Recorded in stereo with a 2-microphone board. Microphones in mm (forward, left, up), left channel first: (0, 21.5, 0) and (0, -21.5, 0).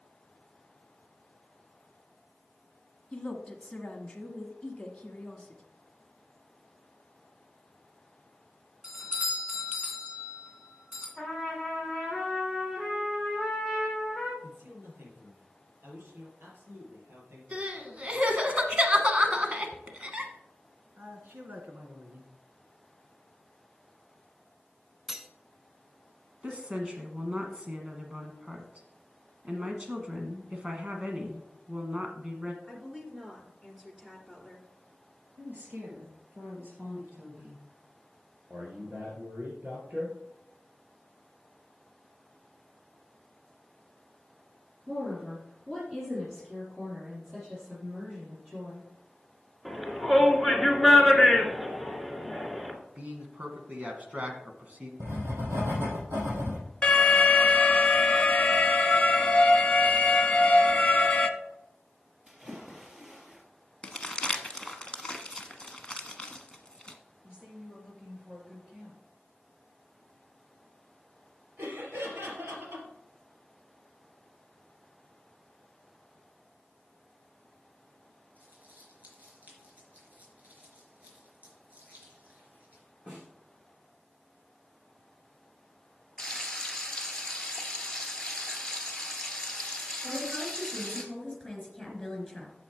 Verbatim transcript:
He looked at Sir Andrew with eager curiosity. Conceal nothing from me. I wish to know absolutely how things are. Uh, she'll like it, my lady. This century will not see another Bonaparte, and my children, if I have any, will not be wrecked. I believe not, answered Tad Butler. I was scared, for I was fond of Toby. Are you that worried, Doctor? Moreover, what is an obscure corner in such a submersion of joy? Oh, the humanities! Beings perfectly abstract are perceived. While the conversation told his plans to Captain Bill and Trump,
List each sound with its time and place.
3.1 s a woman speaking: 20° left (ahead or behind), 1.0 m
8.8 s a doorbell: 25° right (ahead or behind), 2.5 m
11.2 s a trumpet: centre (ahead or behind), 4 m
14.4 s a man speaking: 60° right (ahead or behind), 4.5 m
17.5 s crying: 30° right (ahead or behind), 1.1 m
21.0 s a man speaking: 50° right (ahead or behind), 1.7 m
25.1 s cutlery clinking: 5° right (ahead or behind), 0.8 m
26.4 s a woman speaking: 30° right (ahead or behind), 1.2 m
32.6 s a woman speaking: 10° right (ahead or behind), 3 m
35.4 s a woman speaking: 50° right (ahead or behind), 3 m
38.5 s a man speaking: 50° right (ahead or behind), 2.5 m
44.9 s a woman speaking: 10° right (ahead or behind), 4 m
49.6 s a shout: 5° right (ahead or behind), 2.5 m
53.0 s a man speaking: 35° right (ahead or behind), 1.5 m
55.0 s writing: 75° right (ahead or behind), 3.5 m
56.8 s an alarm: 25° left (ahead or behind), 0.8 m
62.3 s a splash: 15° right (ahead or behind), 3 m
63.8 s crumpling: 25° left (ahead or behind), 0.8 m
67.2 s a woman speaking: 25° right (ahead or behind), 4 m
71.6 s laughter: 70° right (ahead or behind), 3.5 m
78.4 s crumpling: 40° right (ahead or behind), 3.5 m
83.1 s a snare drum: 25° right (ahead or behind), 5.5 m
86.2 s frying: 15° left (ahead or behind), 1.4 m
90.0 s a woman speaking: 10° left (ahead or behind), 3 m